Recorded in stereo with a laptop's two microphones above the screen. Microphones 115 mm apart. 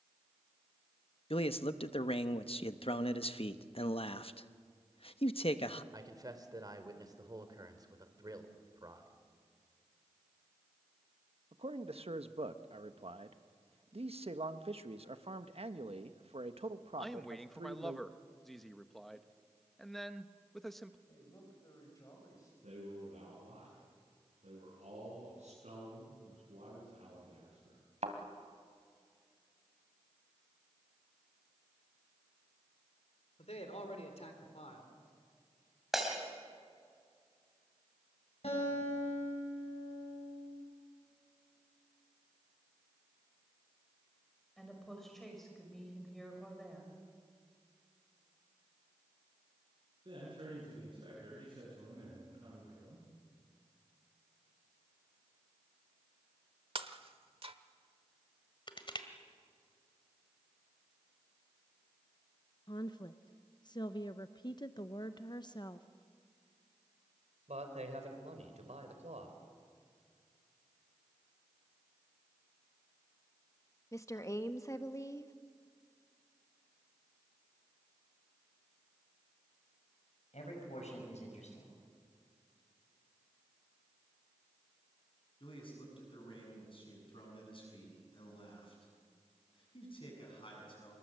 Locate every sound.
1.3 s a man speaking: 55° left (ahead or behind), 1.0 m
5.9 s a man speaking: 35° right (ahead or behind), 3 m
11.5 s a man speaking: 60° right (ahead or behind), 1.2 m
17.0 s a man speaking: 5° left (ahead or behind), 0.8 m
21.1 s a man speaking: 30° left (ahead or behind), 6 m
22.6 s a man speaking: 85° right, 8.5 m
28.0 s a thud: 70° right (ahead or behind), 3 m
33.4 s a man speaking: 65° left (ahead or behind), 4 m
35.9 s breaking glass: centre (ahead or behind), 3 m
38.4 s a guitar: 65° left (ahead or behind), 7.5 m
44.6 s a woman speaking: centre (ahead or behind), 5.5 m
50.0 s a man speaking: 45° right (ahead or behind), 10 m
56.8 s breaking glass: 55° right (ahead or behind), 1.1 m
58.7 s crushing: 45° left (ahead or behind), 1.6 m
62.7 s a woman speaking: 40° left (ahead or behind), 0.8 m
67.5 s a man speaking: 80° right, 3.5 m
73.9 s a woman speaking: 25° left (ahead or behind), 1.4 m
80.3 s a man speaking: 80° left, 6.5 m
85.4 s a man speaking: 50° left (ahead or behind), 7.5 m